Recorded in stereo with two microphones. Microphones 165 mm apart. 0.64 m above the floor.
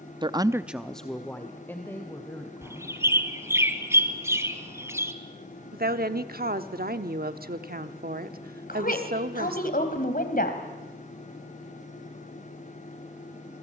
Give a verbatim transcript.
Their underjaws were white, and they were very proud. Without any cause that I knew of to account for it, Quick, I was so restless. Help me open the window.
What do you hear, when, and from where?
0.2 s a woman speaking: 30° right (ahead or behind), 0.6 m; by 3.3 s 15° left (ahead or behind), 4.5 m
2.6 s a bird: 15° right (ahead or behind), 1.4 m
5.7 s a woman speaking: 65° right (ahead or behind), 1.1 m
8.7 s a woman speaking: 60° left (ahead or behind), 3.5 m